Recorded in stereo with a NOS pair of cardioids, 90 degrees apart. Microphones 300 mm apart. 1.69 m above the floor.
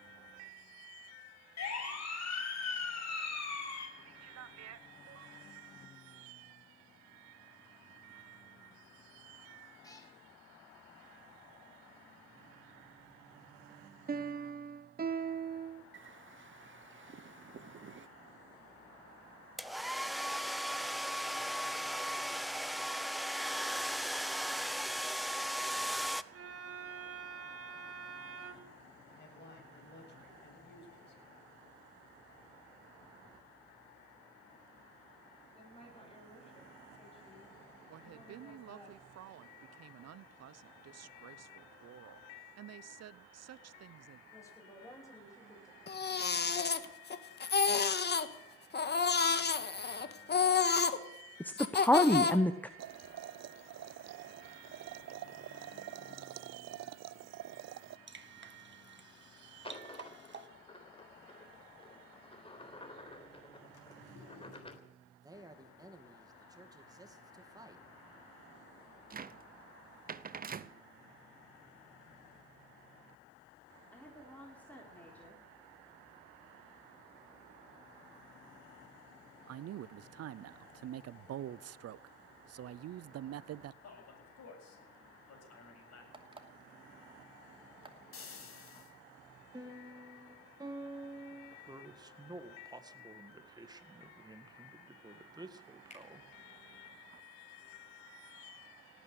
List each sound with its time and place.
1.6 s a siren: 60° left, 7.5 m
4.0 s a man speaking: 60° right, 1.2 m
9.8 s a cat meowing: 10° left, 4.5 m
14.1 s a piano: 30° right, 1.1 m
15.9 s a bird: 40° right, 1.3 m
19.6 s a hair dryer: straight ahead, 0.8 m
26.3 s a violin: 55° right, 3 m
29.1 s a man speaking: 35° left, 8.5 m
35.5 s a woman speaking: 20° left, 8.5 m
37.9 s a woman speaking: 60° right, 0.8 m
44.3 s a woman speaking: 10° left, 10 m
45.9 s a baby crying: 35° left, 1.6 m
51.4 s a woman speaking: 5° left, 1.0 m
52.8 s boiling: 60° right, 0.7 m
58.1 s dripping: 35° right, 2.0 m
59.6 s a dropped coin: 20° left, 3.5 m
63.7 s a drawer: 55° left, 6 m
65.2 s a man speaking: 10° right, 2.5 m
69.1 s a cupboard door: 30° right, 0.8 m
73.9 s a woman speaking: 5° left, 4 m
79.5 s a man speaking: 55° right, 0.6 m
83.8 s a man speaking: 55° left, 7.5 m
86.1 s an alarm clock: 20° right, 2.5 m
88.1 s frying: 50° left, 5.5 m
89.5 s a piano: 10° right, 4 m
91.7 s a man speaking: 15° right, 1.8 m
95.9 s a finger snap: 20° left, 6 m